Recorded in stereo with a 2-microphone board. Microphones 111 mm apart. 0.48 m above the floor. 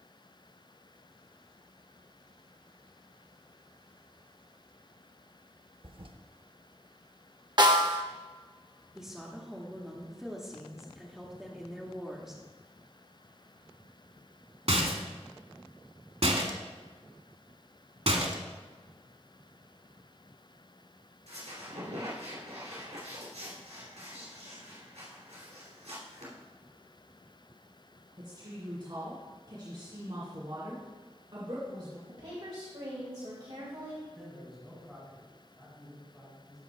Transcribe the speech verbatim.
He sought a home among the Philistines and helped them in their wars. Its tree grew tall, catching steam off the water. A brook was built. The paper screens were carefully. Then there was no property, not even property.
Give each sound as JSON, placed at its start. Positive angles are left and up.
{"t": 5.8, "sound": "a toilet flushing", "side_deg": -50, "distance_m": 0.6}
{"t": 7.6, "sound": "a snare drum", "side_deg": -40, "distance_m": 0.7}
{"t": 8.9, "sound": "a woman speaking", "side_deg": -5, "distance_m": 1.0}
{"t": 14.7, "sound": "a rattle", "side_deg": -65, "distance_m": 0.9}
{"t": 21.3, "sound": "a squeak", "side_deg": -85, "distance_m": 3.0}
{"t": 28.2, "sound": "a woman speaking", "side_deg": -45, "distance_m": 2.0}
{"t": 32.1, "sound": "a woman speaking", "side_deg": -55, "distance_m": 2.0}
{"t": 34.1, "sound": "a man speaking", "side_deg": 0, "distance_m": 4.0}